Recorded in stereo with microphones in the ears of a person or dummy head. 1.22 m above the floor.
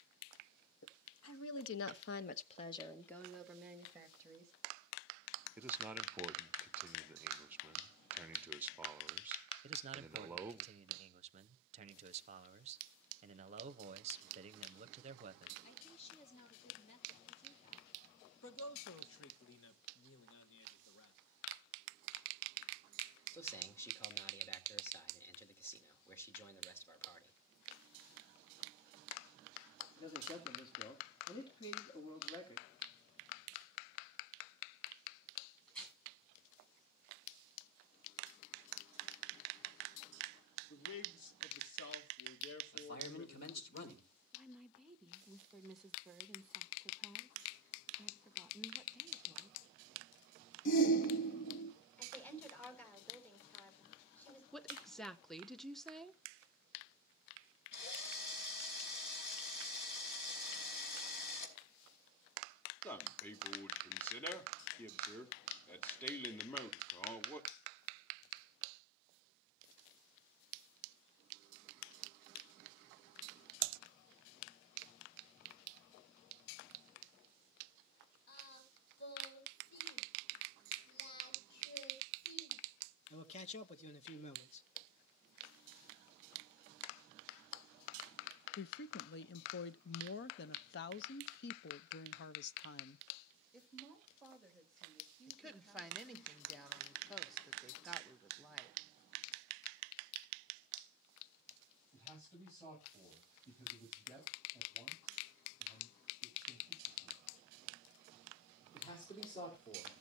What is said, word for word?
I really do not find much pleasure in going over manufactories. It is not important, continued the Englishman, turning to his followers. It is not important, low... continued the Englishman, turning to his followers, and in a low voice, bidding them look to their weapons. I think she has not a good method as you have. Pregoso, shrieked Lena, kneeling on the edge of the raft. So saying, she called Nadia back to her side and entered the casino, where she joined the rest of our party. There's a judge in this bill, and it created a world record. The rigs of the South were therefore... The firemen commenced running. Why, my baby, whispered Missus Bird in soft surprise. I had forgotten what day it was. As they entered Argyle buildings, however, she was... What exactly did you say? Some people would consider, he observed, that stealing the motor car what... I will catch up with you in a few moments. We frequently employed more than a thousand people during harvest time. If my father had seen it, he couldn't find anything down on the coast that they thought we would like. It has to be sought for because of its depth at once and its simplicity. It has to be sought for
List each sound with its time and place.
0.8 s a woman speaking: 80° left, 1.3 m; by 4.5 s 20° right (ahead or behind), 1.6 m
5.6 s a man speaking: 10° right (ahead or behind), 0.9 m
9.6 s a man speaking: 35° right (ahead or behind), 0.8 m
15.6 s a woman speaking: 35° left (ahead or behind), 2.5 m
18.4 s a man speaking: 65° left (ahead or behind), 1.4 m
23.3 s a man speaking: 15° left (ahead or behind), 2.5 m
30.0 s a man speaking: 25° left (ahead or behind), 2.5 m
35.7 s tearing paper: 5° left (ahead or behind), 9.5 m
40.7 s a man speaking: 65° left (ahead or behind), 2.5 m
42.7 s a man speaking: 60° left (ahead or behind), 4.5 m
44.3 s a woman speaking: 5° right (ahead or behind), 1.0 m
50.6 s a shout: 45° left (ahead or behind), 0.7 m
52.0 s a woman speaking: 10° left (ahead or behind), 4 m
54.5 s a woman speaking: centre (ahead or behind), 0.7 m
57.7 s a drill: 65° left (ahead or behind), 4 m
62.8 s a man speaking: 10° left (ahead or behind), 1.9 m
73.6 s typing on a keyboard: 75° right (ahead or behind), 0.5 m
78.3 s singing: 60° left (ahead or behind), 3.5 m
83.1 s a man speaking: 35° left (ahead or behind), 1.2 m
88.6 s a woman speaking: 60° left (ahead or behind), 0.6 m
93.5 s a woman speaking: 5° left (ahead or behind), 2.5 m
95.3 s a woman speaking: centre (ahead or behind), 1.1 m
101.9 s a man speaking: 10° left (ahead or behind), 9 m
108.7 s a man speaking: 30° left (ahead or behind), 4 m